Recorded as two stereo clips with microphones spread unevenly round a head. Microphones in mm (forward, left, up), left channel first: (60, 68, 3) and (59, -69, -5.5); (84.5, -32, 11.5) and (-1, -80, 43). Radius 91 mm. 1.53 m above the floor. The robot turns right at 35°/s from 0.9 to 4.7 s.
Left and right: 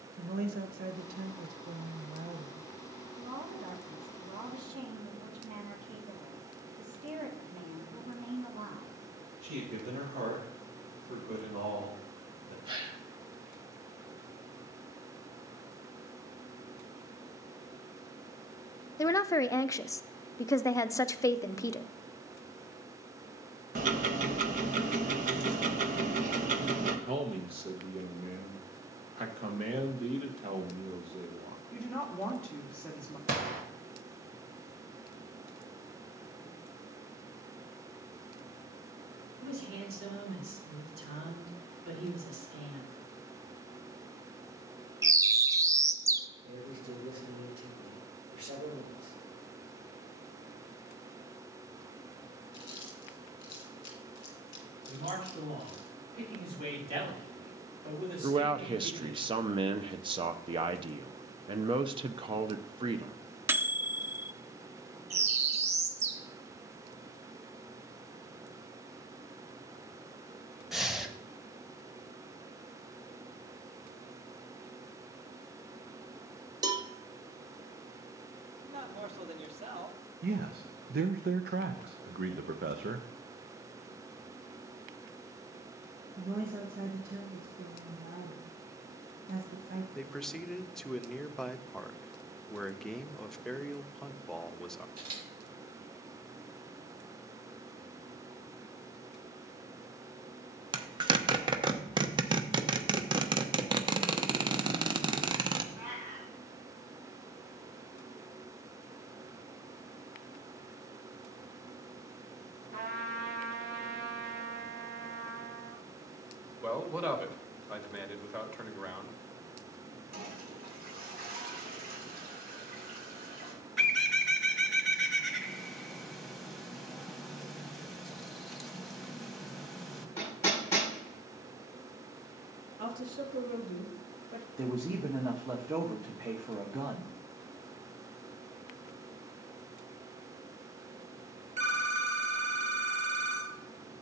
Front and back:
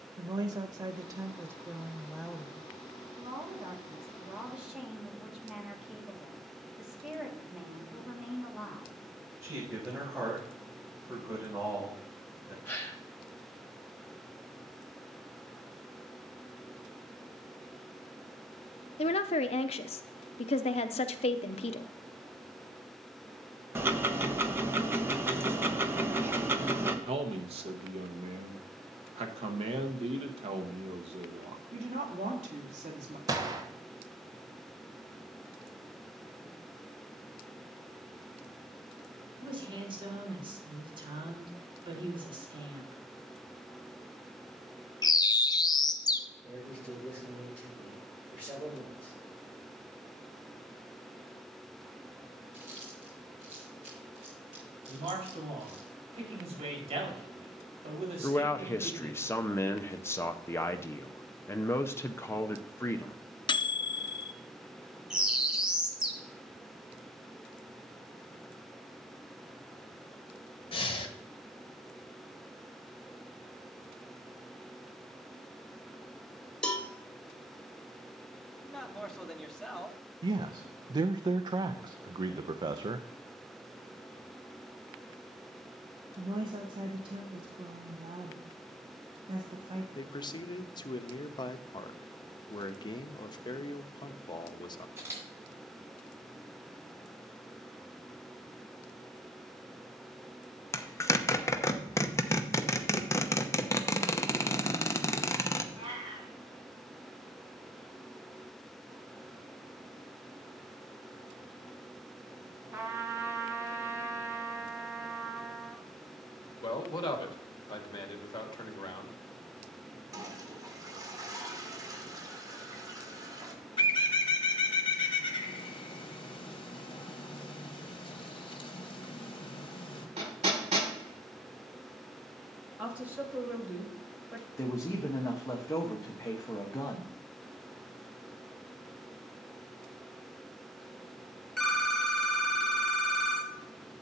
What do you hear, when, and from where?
0.2 s a woman speaking: 105° right, 0.7 m; by 2.7 s 40° right, 0.7 m
3.2 s a woman speaking: 120° right, 2 m; by 9.0 s 65° right, 2 m
9.4 s a man speaking: 85° right, 4.5 m
12.7 s a gasp: 40° right, 2 m
19.0 s a woman speaking: 35° left, 0.5 m
23.8 s ticking: 105° right, 1.0 m
27.1 s a man speaking: 150° right, 1.3 m
31.7 s a woman speaking: 175° left, 1.6 m
33.3 s a gunshot: 120° right, 1.5 m
39.4 s a woman speaking: 120° right, 4 m
45.0 s a bird: 25° right, 0.7 m
46.4 s a man speaking: 75° right, 3.5 m
52.5 s chewing: 140° left, 1.9 m
54.9 s a man speaking: 150° right, 5 m
58.2 s a man speaking: 45° right, 0.6 m
63.5 s a microwave: 15° right, 0.6 m
65.1 s a bird: 90° right, 1.1 m
70.7 s breathing: straight ahead, 1.4 m
76.6 s a cowbell: 80° right, 1.0 m
78.6 s a man speaking: 50° right, 1.6 m
80.2 s a man speaking: 110° right, 0.6 m
86.2 s a woman speaking: 130° right, 1.3 m
90.0 s a man speaking: straight ahead, 0.8 m
95.0 s a camera shutter: 95° right, 3.5 m
100.7 s a zipper: 35° right, 0.9 m
105.7 s a cat meowing: 165° right, 3 m
112.7 s a trumpet: 95° right, 1.5 m
116.6 s a man speaking: 15° right, 1.8 m
120.1 s a toilet flushing: 95° right, 2.5 m
123.8 s a bird: straight ahead, 1.5 m
130.2 s hammering: 165° left, 6 m
132.8 s a woman speaking: 80° right, 2 m
134.6 s a man speaking: 30° right, 1.2 m
141.6 s a phone ringing: 60° right, 2 m